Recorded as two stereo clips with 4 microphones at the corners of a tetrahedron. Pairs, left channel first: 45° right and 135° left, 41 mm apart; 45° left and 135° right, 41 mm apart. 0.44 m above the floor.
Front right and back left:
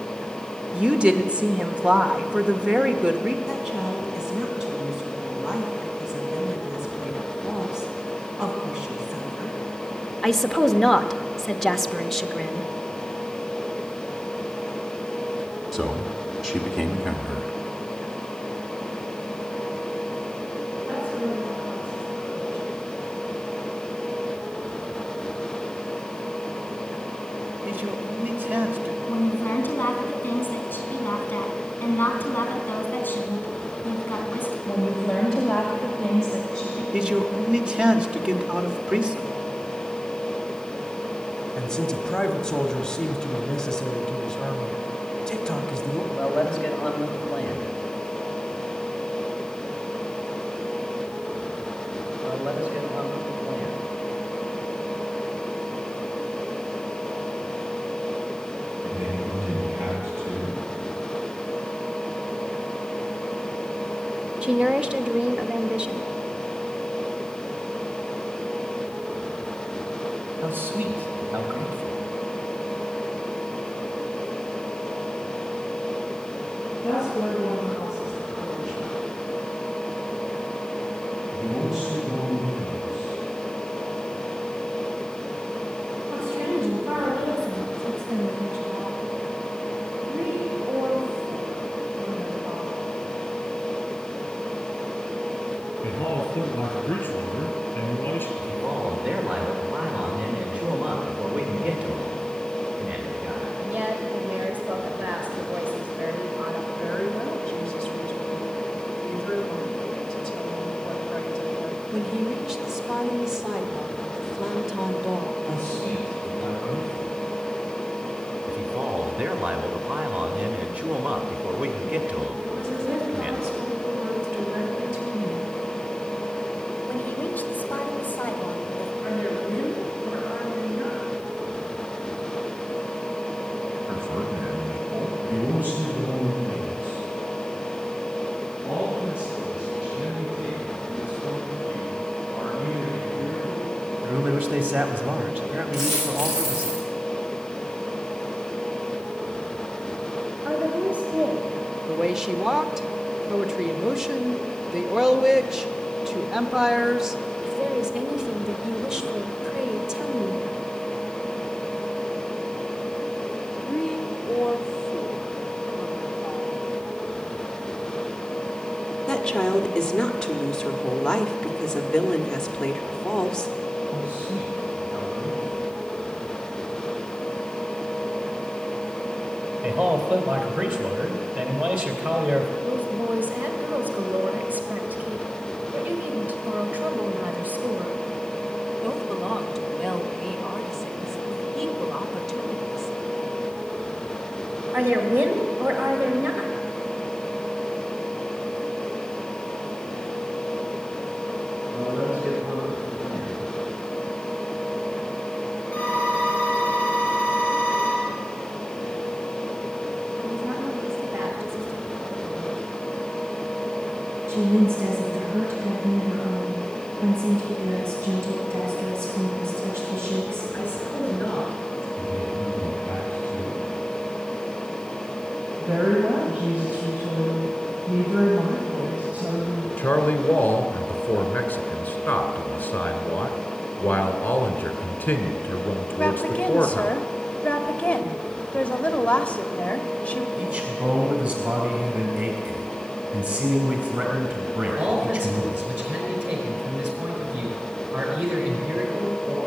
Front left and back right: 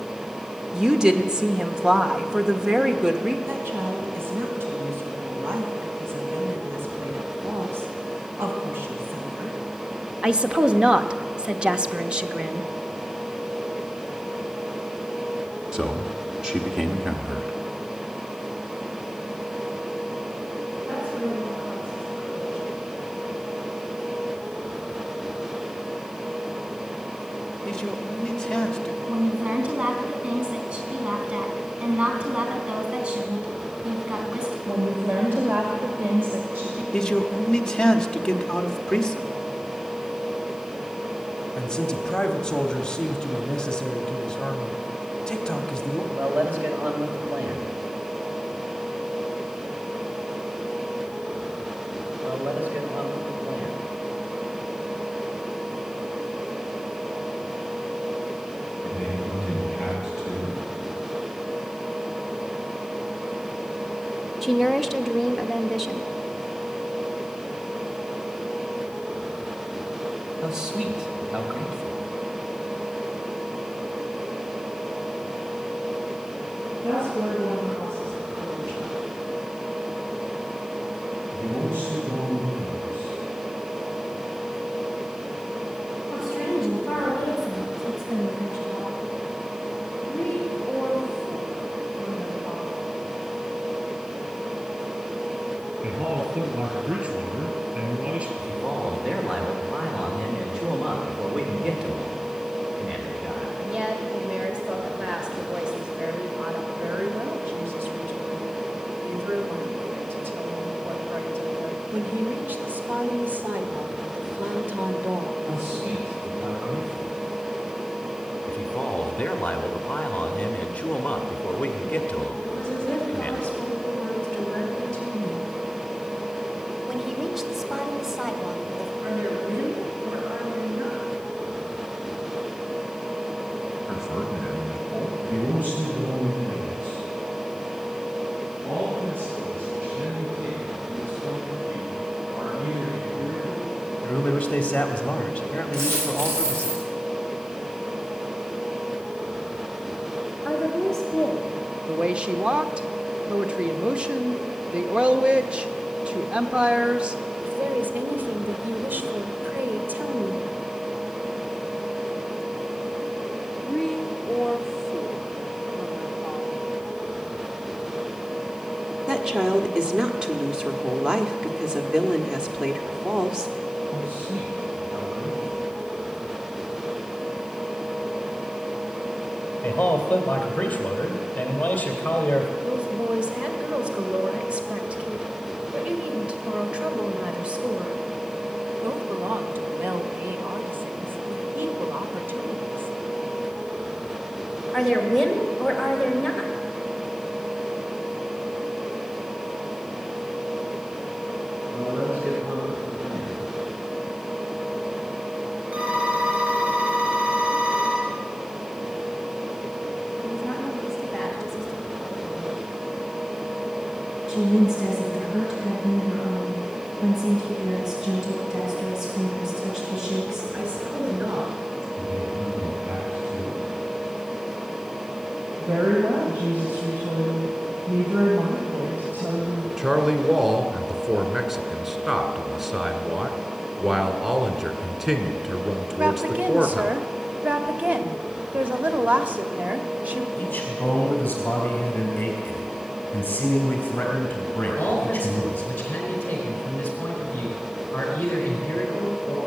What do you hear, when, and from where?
0.7 s a woman speaking: 170° left, 1.1 m
3.5 s a woman speaking: 150° right, 3 m
10.2 s a woman speaking: 125° right, 0.7 m
15.7 s a man speaking: 150° right, 1.3 m
20.9 s a woman speaking: 165° left, 5.5 m
27.6 s a man speaking: 115° left, 1.5 m
29.1 s a woman speaking: 85° right, 4 m
34.7 s a woman speaking: 120° right, 1.9 m
36.9 s a man speaking: 105° left, 1.1 m
41.6 s a man speaking: 5° left, 1.3 m
46.1 s a man speaking: 120° right, 2.5 m
52.2 s a man speaking: 165° right, 2.5 m
58.8 s a man speaking: 150° left, 7.5 m
64.4 s a woman speaking: 145° left, 0.9 m
70.4 s a man speaking: 150° left, 2 m
76.8 s a woman speaking: 150° right, 8 m
81.3 s a man speaking: 140° right, 3 m
86.1 s a woman speaking: 140° left, 7.5 m
90.1 s a woman speaking: 115° left, 2 m
95.8 s a man speaking: 80° right, 4 m
98.4 s a man speaking: 165° left, 1.7 m
103.6 s a woman speaking: 160° left, 1.6 m
106.7 s a woman speaking: 115° right, 2.5 m
111.9 s a woman speaking: 145° right, 1.6 m
115.5 s a man speaking: 120° right, 9.5 m
118.5 s a man speaking: 95° left, 1.2 m
122.4 s a woman speaking: 105° left, 4 m
126.9 s a woman speaking: 60° right, 1.4 m
129.0 s a woman speaking: 125° right, 6.5 m
133.9 s a man speaking: 145° left, 2.5 m
135.2 s a man speaking: straight behind, 5.5 m
138.6 s a man speaking: 160° right, 7 m
144.0 s a man speaking: 100° left, 2.0 m
145.7 s a dropped coin: 135° right, 9 m
150.4 s a woman speaking: 125° left, 1.5 m
151.9 s a woman speaking: 160° right, 0.8 m
157.4 s a woman speaking: 155° right, 1.2 m
163.6 s a woman speaking: 20° right, 0.8 m
169.1 s a woman speaking: 105° right, 1.3 m
173.9 s a man speaking: 175° right, 3.5 m
179.6 s a man speaking: 95° left, 2.5 m
182.6 s a woman speaking: 165° left, 1.9 m
188.8 s a woman speaking: 135° right, 1.2 m
194.7 s a woman speaking: 135° left, 2 m
201.7 s a man speaking: 175° right, 6.5 m
205.7 s a phone ringing: 95° right, 4 m
210.2 s a woman speaking: 130° left, 3.5 m
214.3 s a woman speaking: 145° left, 7 m
220.5 s a woman speaking: 95° right, 6 m
222.0 s a man speaking: 100° right, 9.5 m
225.6 s a woman speaking: 170° right, 2.5 m
229.8 s a man speaking: 60° right, 1.9 m
236.0 s a woman speaking: 95° right, 1.4 m
240.4 s a man speaking: 95° left, 4.5 m
244.8 s a man speaking: 100° left, 4.5 m